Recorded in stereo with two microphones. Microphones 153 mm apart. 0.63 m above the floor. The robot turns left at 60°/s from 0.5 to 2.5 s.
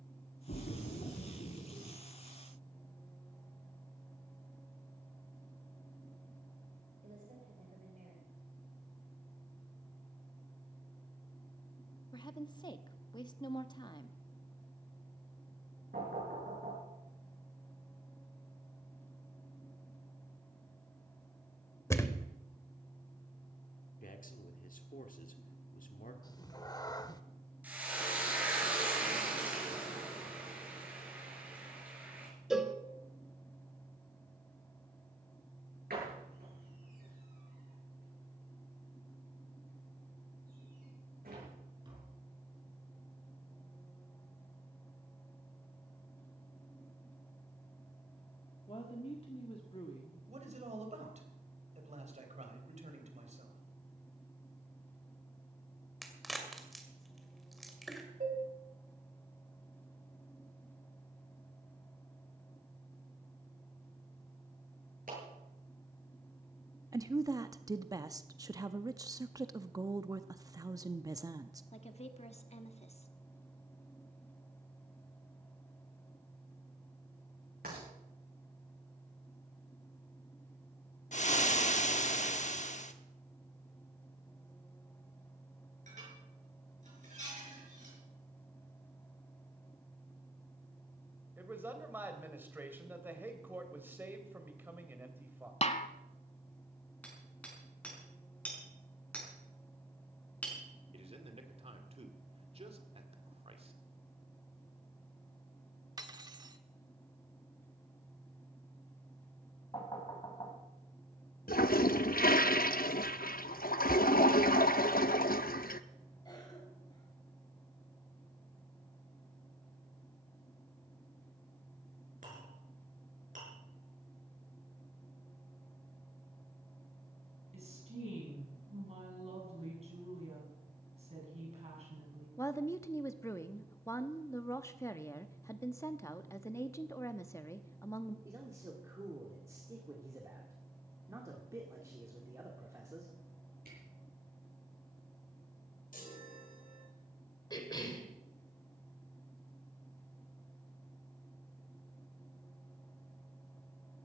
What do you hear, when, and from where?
0.5 s a splash: 70° left (ahead or behind), 1.9 m; by 2.0 s 25° left (ahead or behind), 1.9 m
7.0 s a woman speaking: 55° right (ahead or behind), 3 m
12.1 s a woman speaking: 30° left (ahead or behind), 0.8 m
15.9 s knocking: 70° right (ahead or behind), 7.5 m
21.9 s a thud: 20° left (ahead or behind), 1.0 m
24.0 s a man speaking: 60° left (ahead or behind), 1.4 m
26.2 s a cat meowing: 25° left (ahead or behind), 0.6 m
27.6 s frying: 10° right (ahead or behind), 4.5 m
32.5 s a cowbell: 5° right (ahead or behind), 1.1 m
35.9 s a door slam: 75° right (ahead or behind), 8 m
41.9 s tapping: 30° right (ahead or behind), 4.5 m
48.7 s a woman speaking: 35° left (ahead or behind), 1.5 m
50.3 s a man speaking: 45° right (ahead or behind), 3 m
56.0 s a crack: centre (ahead or behind), 2.5 m
58.2 s dishes clattering: 55° right (ahead or behind), 3 m
65.1 s a clap: 60° right (ahead or behind), 9.5 m
66.9 s a woman speaking: 25° right (ahead or behind), 0.6 m
71.7 s a woman speaking: 45° left (ahead or behind), 1.2 m
77.6 s writing: 70° right (ahead or behind), 9.5 m
81.1 s frying: 50° left (ahead or behind), 1.0 m
85.9 s dishes clattering: 50° right (ahead or behind), 7 m
91.4 s a man speaking: 15° right (ahead or behind), 2.5 m
95.6 s a snare drum: 45° left (ahead or behind), 0.9 m
97.0 s hammering: 10° left (ahead or behind), 5.5 m
100.9 s a man speaking: 40° right (ahead or behind), 2 m
106.0 s cutlery clinking: 25° right (ahead or behind), 0.9 m
109.7 s knocking: 30° left (ahead or behind), 3.5 m
111.5 s a toilet flushing: 70° left (ahead or behind), 0.6 m
116.2 s a cough: 25° left (ahead or behind), 4 m
122.2 s a clink: 55° right (ahead or behind), 7 m
127.5 s a woman speaking: 45° right (ahead or behind), 5 m
132.4 s a woman speaking: 20° left (ahead or behind), 0.9 m
138.2 s a man speaking: 20° right (ahead or behind), 1.8 m
143.7 s a camera shutter: 70° right (ahead or behind), 8.5 m
145.9 s a chime: 65° left (ahead or behind), 3 m
147.5 s a cough: 25° left (ahead or behind), 2.5 m